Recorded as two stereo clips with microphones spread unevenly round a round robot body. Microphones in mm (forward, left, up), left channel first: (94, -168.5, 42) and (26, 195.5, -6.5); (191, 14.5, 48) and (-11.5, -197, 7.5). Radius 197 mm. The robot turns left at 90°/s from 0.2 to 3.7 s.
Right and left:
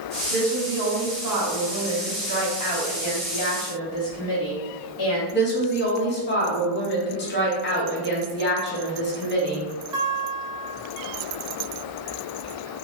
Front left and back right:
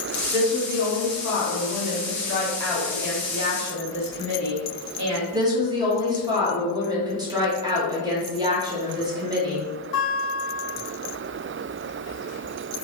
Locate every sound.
0.3 s a woman speaking: 170° left, 1.7 m; by 5.2 s 140° right, 1.7 m
5.3 s a woman speaking: 110° right, 1.1 m
9.9 s a guitar: 70° left, 1.6 m